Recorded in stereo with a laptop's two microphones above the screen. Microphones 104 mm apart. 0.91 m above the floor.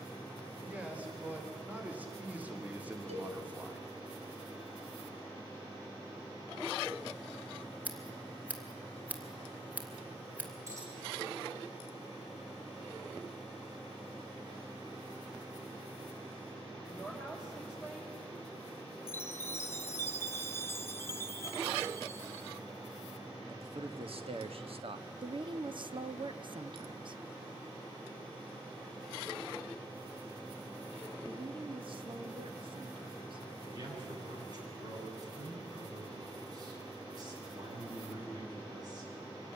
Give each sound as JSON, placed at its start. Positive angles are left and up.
{"t": 0.6, "sound": "a man speaking", "side_deg": -15, "distance_m": 4.5}
{"t": 3.1, "sound": "a cowbell", "side_deg": -85, "distance_m": 4.0}
{"t": 7.8, "sound": "scissors", "side_deg": -15, "distance_m": 3.0}
{"t": 10.7, "sound": "a dropped coin", "side_deg": -30, "distance_m": 9.0}
{"t": 16.8, "sound": "a woman speaking", "side_deg": -10, "distance_m": 5.0}
{"t": 19.1, "sound": "a chime", "side_deg": 25, "distance_m": 1.2}
{"t": 23.5, "sound": "a man speaking", "side_deg": -60, "distance_m": 1.4}
{"t": 25.2, "sound": "a woman speaking", "side_deg": -50, "distance_m": 0.8}
{"t": 31.3, "sound": "a woman speaking", "side_deg": -55, "distance_m": 1.8}
{"t": 33.7, "sound": "a man speaking", "side_deg": -40, "distance_m": 8.5}